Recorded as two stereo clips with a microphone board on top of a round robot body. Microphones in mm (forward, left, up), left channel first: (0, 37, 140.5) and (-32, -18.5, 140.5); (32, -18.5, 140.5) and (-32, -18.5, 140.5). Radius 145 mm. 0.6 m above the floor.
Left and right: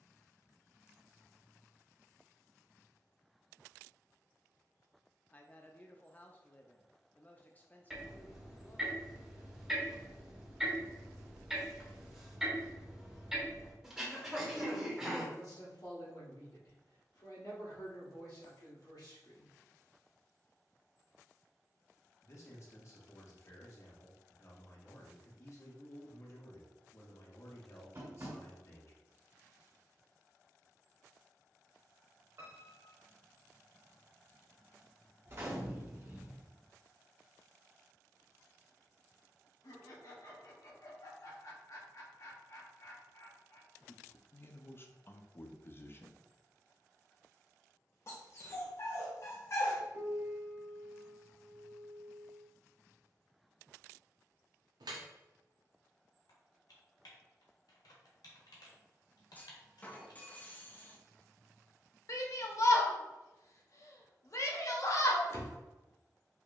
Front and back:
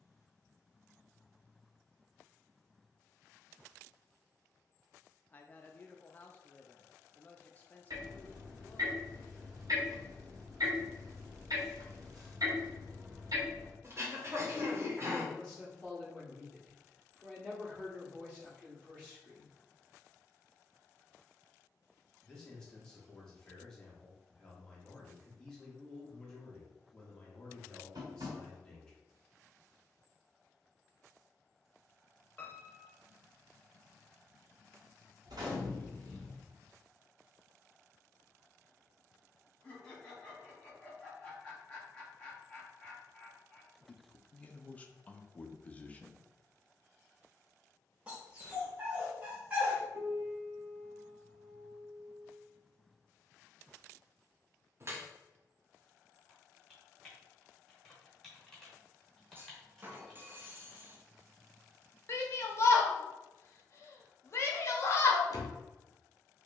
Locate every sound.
5.3 s a man speaking: 30° left, 0.6 m
7.9 s ticking: 160° left, 1.2 m
13.8 s throat clearing: 160° left, 1.6 m
15.3 s a man speaking: 75° left, 2.0 m
22.2 s a man speaking: 75° left, 1.2 m
27.9 s tapping: 160° right, 1.9 m
32.4 s a piano: 65° right, 0.6 m
35.2 s a gunshot: 170° right, 1.1 m
39.6 s laughter: 70° left, 1.8 m
43.9 s a man speaking: 50° left, 0.6 m
48.1 s a dog barking: 110° left, 0.6 m
49.9 s a piano: 165° right, 1.0 m
54.8 s dripping: 130° right, 0.5 m
56.3 s typing on a keyboard: 85° left, 0.8 m
59.4 s a clunk: 125° left, 0.8 m
62.1 s a shout: 40° left, 1.0 m
65.3 s a door slam: 15° left, 0.7 m